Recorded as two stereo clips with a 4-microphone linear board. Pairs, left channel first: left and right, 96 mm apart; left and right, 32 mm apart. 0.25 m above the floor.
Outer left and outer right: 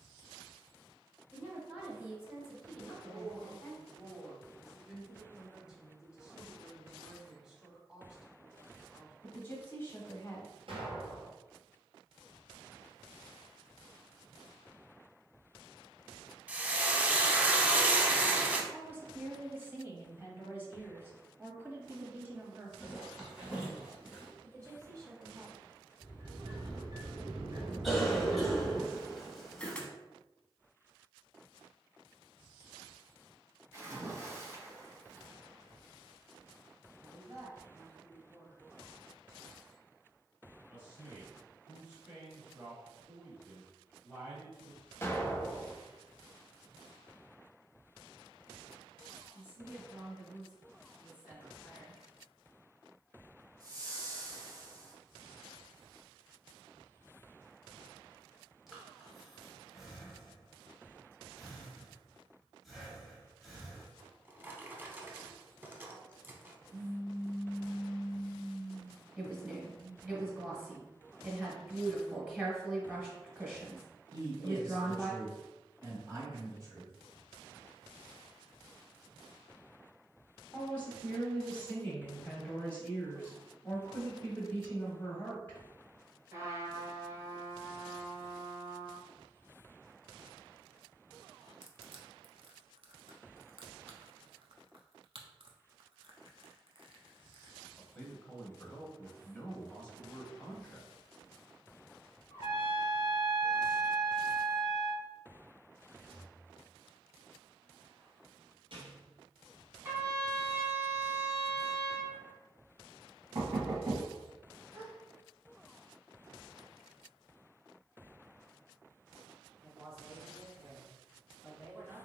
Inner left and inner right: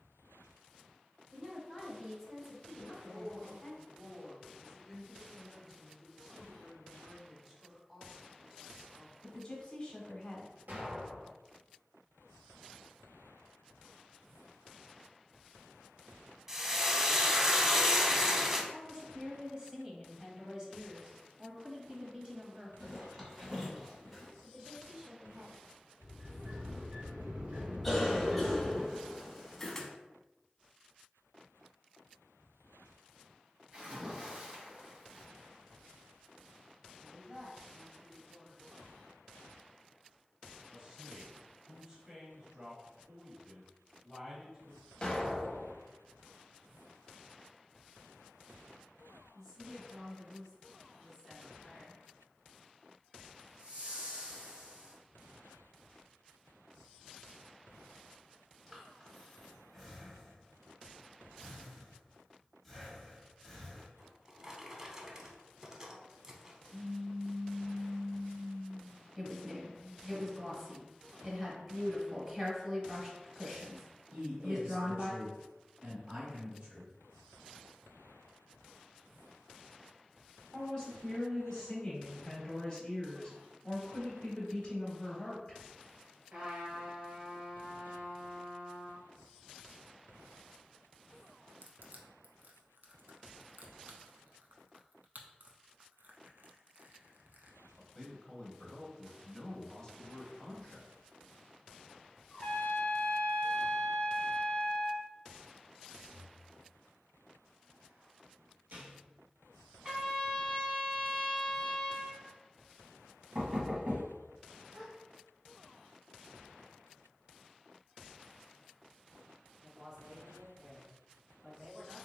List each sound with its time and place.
1.3 s a woman speaking: 25° right (ahead or behind), 1.9 m; by 3.8 s 25° left (ahead or behind), 1.6 m
3.0 s a woman speaking: 5° right (ahead or behind), 1.2 m
9.2 s a woman speaking: 25° left (ahead or behind), 1.1 m
10.7 s an explosion: 80° right, 1.7 m
16.5 s frying: 15° right (ahead or behind), 0.5 m
18.7 s a woman speaking: 25° right (ahead or behind), 1.1 m
22.8 s a zipper: 5° right (ahead or behind), 1.6 m
24.4 s a woman speaking: 40° right (ahead or behind), 1.5 m
26.0 s a sliding door: 50° right (ahead or behind), 1.7 m
27.8 s a cough: centre (ahead or behind), 1.0 m
29.6 s a camera shutter: 15° left (ahead or behind), 0.6 m
33.7 s a splash: 30° right (ahead or behind), 1.1 m
37.0 s a man speaking: 25° right (ahead or behind), 1.6 m
40.7 s a man speaking: 15° right (ahead or behind), 1.2 m
45.0 s an explosion: 25° left (ahead or behind), 0.6 m
49.3 s a woman speaking: 15° right (ahead or behind), 1.4 m
53.6 s a whoosh: 40° right (ahead or behind), 1.4 m
58.7 s breathing: centre (ahead or behind), 1.2 m
64.0 s a drawer: 20° right (ahead or behind), 0.6 m
66.7 s a pop: 45° right (ahead or behind), 0.8 m
69.2 s a woman speaking: 20° right (ahead or behind), 1.1 m
74.1 s a man speaking: 40° right (ahead or behind), 2.0 m
80.5 s a woman speaking: 20° left (ahead or behind), 1.1 m
86.3 s a trumpet: 30° right (ahead or behind), 1.3 m
91.6 s crushing: 75° right (ahead or behind), 0.6 m
97.8 s a man speaking: 15° left (ahead or behind), 0.9 m
102.3 s a trumpet: 80° left, 0.8 m
106.1 s a rattle: 65° right (ahead or behind), 1.7 m
109.8 s a trumpet: 25° right (ahead or behind), 1.4 m
113.3 s knocking: 45° right (ahead or behind), 1.4 m
114.7 s a gasp: 25° right (ahead or behind), 1.0 m
119.6 s a man speaking: 5° right (ahead or behind), 2.0 m